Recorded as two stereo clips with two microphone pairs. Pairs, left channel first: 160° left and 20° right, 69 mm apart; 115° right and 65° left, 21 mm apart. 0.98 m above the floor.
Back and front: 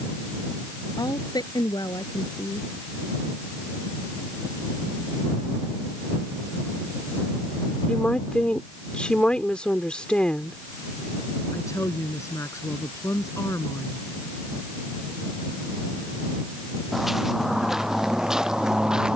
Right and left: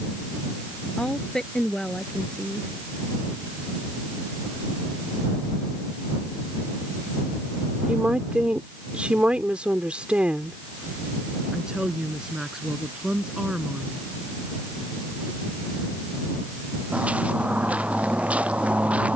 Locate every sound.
1.0 s a woman speaking: straight behind
7.9 s a woman speaking: 85° left
11.5 s a woman speaking: 115° left
16.9 s footsteps: 70° left; by 19.2 s 60° left